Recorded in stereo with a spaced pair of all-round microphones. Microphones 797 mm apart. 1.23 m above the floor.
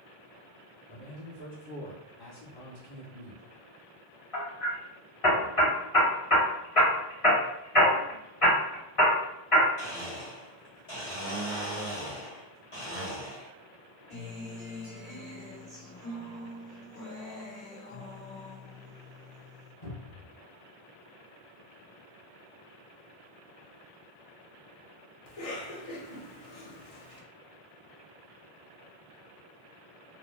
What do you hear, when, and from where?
0.9 s a man speaking: 45° right (ahead or behind), 0.9 m; by 3.4 s 55° left (ahead or behind), 1.6 m
4.3 s hammering: 45° left (ahead or behind), 1.2 m
9.8 s a blender: 65° left (ahead or behind), 1.5 m
14.1 s a guitar: 50° left (ahead or behind), 1.7 m
19.8 s a cupboard door: 60° left (ahead or behind), 1.1 m
25.3 s a cough: 50° left (ahead or behind), 0.6 m